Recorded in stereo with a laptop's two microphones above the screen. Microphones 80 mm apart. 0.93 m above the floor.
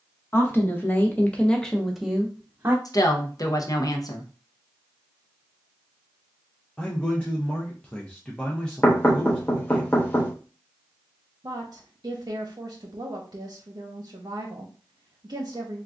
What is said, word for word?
often of late in connection with you." Still there was no answer. "I am going to the marketplace to buy myself a coat." But if they are forced to blow up Dis for their own survival, against every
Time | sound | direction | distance
0.3 | a woman speaking | 30° left (ahead or behind) | 1.1 m
2.9 | a woman speaking | 50° left (ahead or behind) | 0.6 m
6.8 | a man speaking | 15° left (ahead or behind) | 0.6 m
8.8 | knocking | 25° left (ahead or behind) | 0.7 m
11.4 | a woman speaking | 60° right (ahead or behind) | 0.8 m